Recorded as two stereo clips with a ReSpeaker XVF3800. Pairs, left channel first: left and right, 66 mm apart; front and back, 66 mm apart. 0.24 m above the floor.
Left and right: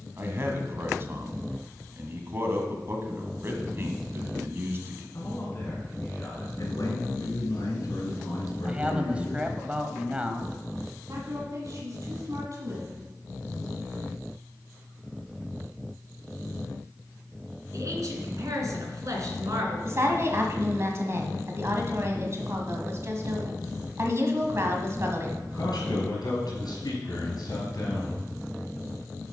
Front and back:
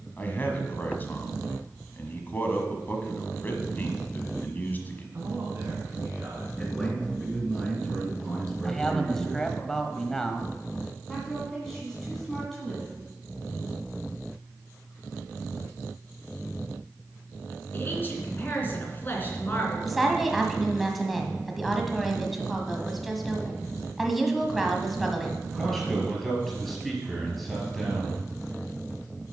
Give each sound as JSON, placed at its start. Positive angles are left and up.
{"t": 0.2, "sound": "a man speaking", "azimuth_deg": -50, "distance_m": 1.6}
{"t": 5.1, "sound": "a man speaking", "azimuth_deg": 140, "distance_m": 2.5}
{"t": 6.6, "sound": "a man speaking", "azimuth_deg": 85, "distance_m": 3.0}
{"t": 8.6, "sound": "a man speaking", "azimuth_deg": -70, "distance_m": 1.0}
{"t": 11.1, "sound": "a woman speaking", "azimuth_deg": -85, "distance_m": 2.0}
{"t": 17.7, "sound": "a woman speaking", "azimuth_deg": -55, "distance_m": 2.5}
{"t": 19.9, "sound": "a woman speaking", "azimuth_deg": -95, "distance_m": 1.6}
{"t": 25.4, "sound": "a man speaking", "azimuth_deg": 90, "distance_m": 4.5}